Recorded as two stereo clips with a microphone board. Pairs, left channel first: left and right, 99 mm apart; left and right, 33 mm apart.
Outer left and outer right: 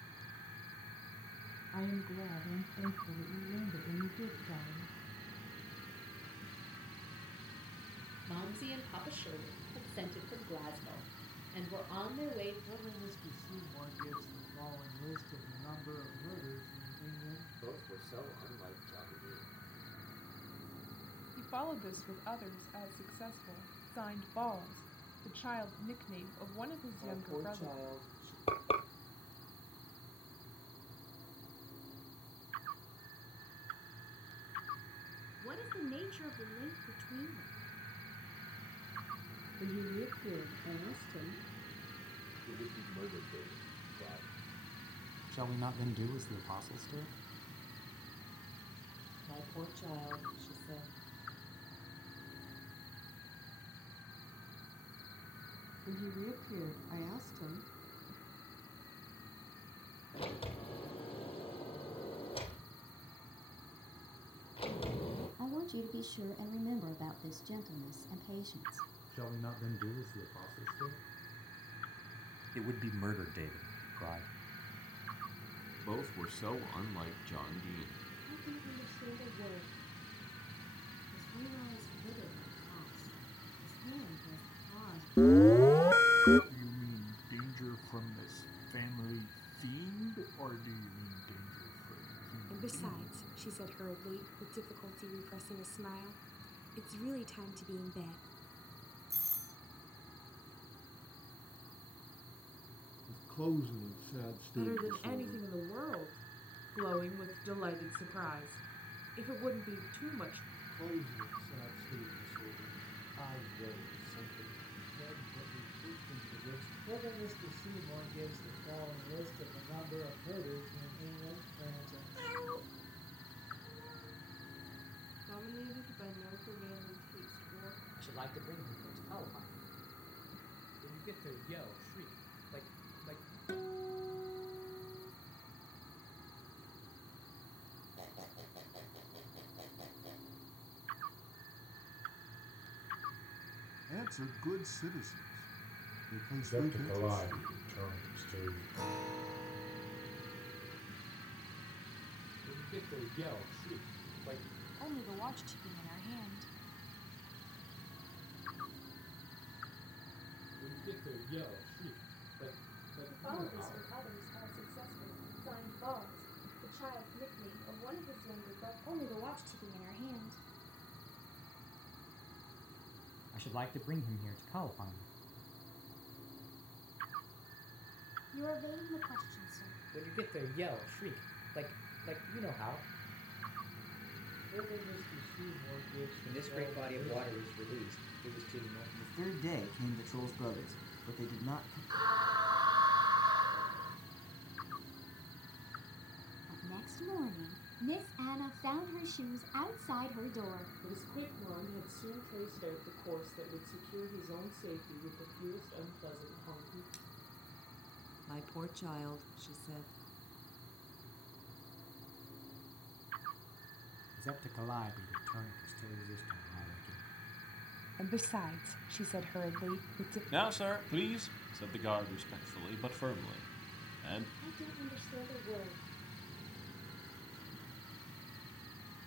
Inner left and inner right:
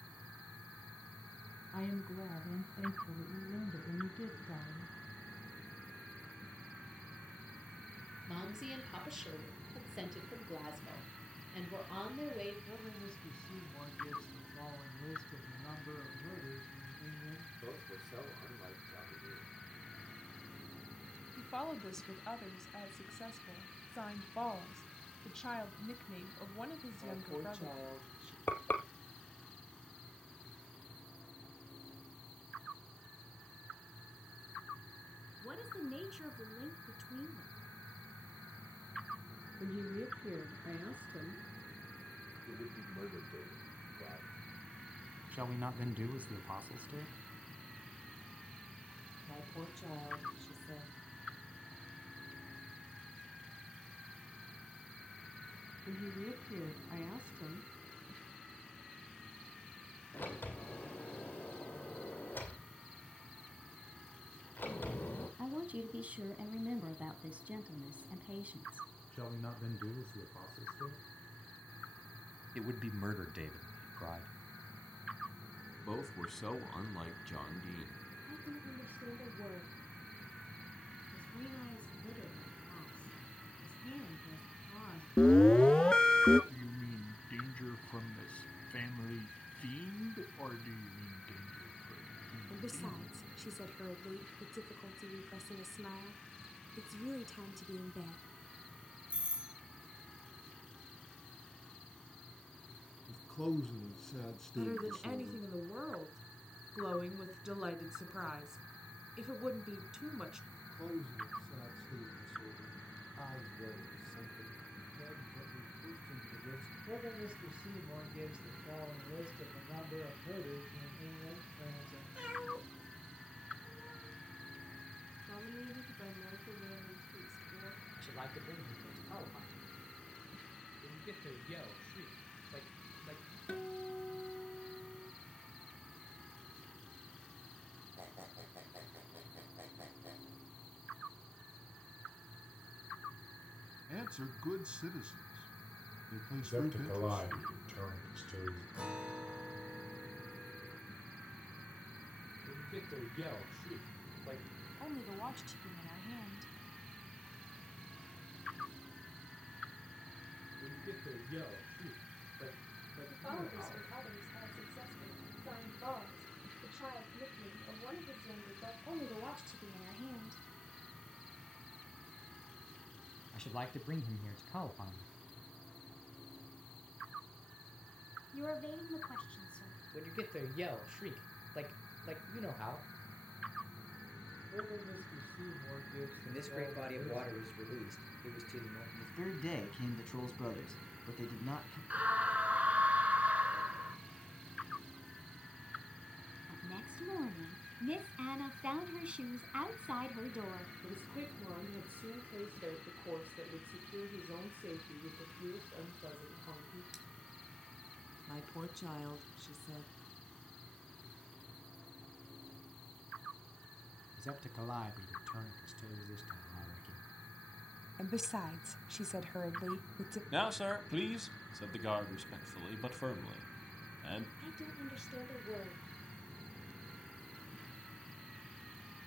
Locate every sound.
1.7 s a woman speaking: 30° left (ahead or behind), 2 m
8.3 s a woman speaking: 15° right (ahead or behind), 4.5 m
12.7 s a man speaking: 25° left (ahead or behind), 1.9 m
17.6 s a man speaking: 5° right (ahead or behind), 8 m
21.4 s a woman speaking: 15° left (ahead or behind), 1.4 m
27.0 s a woman speaking: 20° right (ahead or behind), 8 m
28.5 s frying: 70° left (ahead or behind), 2 m
35.4 s a woman speaking: 5° right (ahead or behind), 2.5 m
39.6 s a woman speaking: 50° right (ahead or behind), 3.5 m
42.5 s a man speaking: 15° right (ahead or behind), 8.5 m
45.3 s a man speaking: 45° right (ahead or behind), 1.4 m
49.3 s a woman speaking: 5° left (ahead or behind), 6 m
55.9 s a woman speaking: 35° right (ahead or behind), 2 m
60.1 s a sliding door: 65° left (ahead or behind), 3 m
65.4 s a woman speaking: 40° right (ahead or behind), 1.9 m
69.1 s a man speaking: 30° left (ahead or behind), 2.5 m
72.5 s a man speaking: 25° right (ahead or behind), 1.2 m
75.9 s a man speaking: 10° left (ahead or behind), 1.7 m
78.2 s a woman speaking: 75° right (ahead or behind), 3.5 m
81.1 s a woman speaking: 35° left (ahead or behind), 3 m
85.2 s an alarm: 25° left (ahead or behind), 1.7 m
86.5 s a man speaking: 35° left (ahead or behind), 1.5 m
92.5 s a woman speaking: centre (ahead or behind), 1.9 m
99.1 s a doorbell: 30° right (ahead or behind), 2 m
103.1 s a man speaking: 15° left (ahead or behind), 2.5 m
104.6 s a woman speaking: 15° right (ahead or behind), 2.5 m
110.5 s a man speaking: 5° left (ahead or behind), 7 m
116.9 s a man speaking: 30° right (ahead or behind), 4.5 m
122.1 s a cat meowing: 30° right (ahead or behind), 6.5 m
125.3 s a woman speaking: 10° right (ahead or behind), 2.5 m
128.0 s a man speaking: centre (ahead or behind), 8 m
130.8 s a man speaking: 25° left (ahead or behind), 4 m
133.5 s a guitar: 30° left (ahead or behind), 2.5 m
138.0 s a squeak: 80° right, 4.5 m
143.9 s a man speaking: 30° right (ahead or behind), 1.1 m
146.4 s a man speaking: 20° right (ahead or behind), 6.5 m
148.7 s a guitar: 30° right (ahead or behind), 7.5 m
152.5 s a man speaking: 5° right (ahead or behind), 6.5 m
154.8 s a woman speaking: centre (ahead or behind), 1.4 m
160.6 s a man speaking: 55° right (ahead or behind), 3.5 m
163.1 s a woman speaking: 25° right (ahead or behind), 7 m
168.8 s a woman speaking: 25° right (ahead or behind), 4.5 m
173.3 s a man speaking: 20° left (ahead or behind), 1.3 m
178.3 s a woman speaking: 35° left (ahead or behind), 2.5 m
179.9 s a man speaking: 20° right (ahead or behind), 4 m
184.5 s a man speaking: 60° right (ahead or behind), 4 m
186.2 s a man speaking: 5° right (ahead or behind), 4.5 m
188.9 s a man speaking: 25° left (ahead or behind), 2 m
191.9 s a scream: 40° right (ahead or behind), 2 m
196.5 s a woman speaking: 35° right (ahead or behind), 2.0 m
200.8 s a woman speaking: 55° right (ahead or behind), 4.5 m
206.9 s cutlery clinking: 10° right (ahead or behind), 2 m
208.3 s a woman speaking: centre (ahead or behind), 1.8 m
214.2 s a man speaking: 20° right (ahead or behind), 1.5 m
218.0 s a woman speaking: 10° right (ahead or behind), 1.0 m
220.3 s a man speaking: 5° right (ahead or behind), 1.4 m
224.4 s a woman speaking: 10° right (ahead or behind), 6.5 m